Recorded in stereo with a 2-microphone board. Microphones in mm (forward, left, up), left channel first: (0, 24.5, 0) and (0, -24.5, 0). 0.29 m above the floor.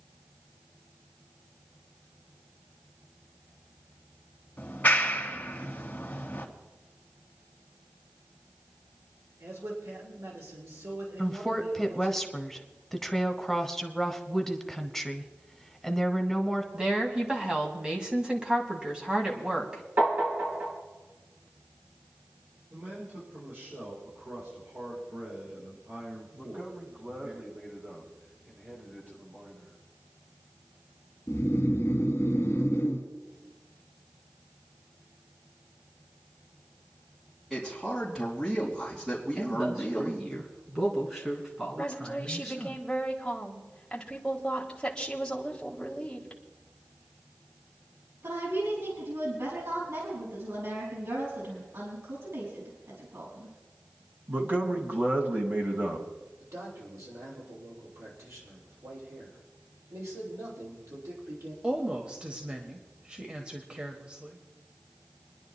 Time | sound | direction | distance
4.6 | a clap | 30° left (ahead or behind) | 2.0 m
9.4 | a man speaking | 70° right (ahead or behind) | 4.5 m
11.2 | a woman speaking | 5° left (ahead or behind) | 1.2 m
16.7 | a woman speaking | 15° right (ahead or behind) | 2 m
20.0 | tapping | 40° right (ahead or behind) | 4 m
22.7 | a man speaking | 50° right (ahead or behind) | 6.5 m
26.3 | a man speaking | 40° right (ahead or behind) | 8.5 m
31.3 | snoring | 65° left (ahead or behind) | 2 m
37.5 | a man speaking | centre (ahead or behind) | 3 m
39.4 | a man speaking | 5° right (ahead or behind) | 2.5 m
41.8 | a woman speaking | 15° left (ahead or behind) | 1.6 m
48.2 | a woman speaking | 60° right (ahead or behind) | 5.5 m
54.3 | a man speaking | 40° right (ahead or behind) | 2.5 m
56.4 | a man speaking | 75° right (ahead or behind) | 8 m
61.6 | a woman speaking | 20° right (ahead or behind) | 1.4 m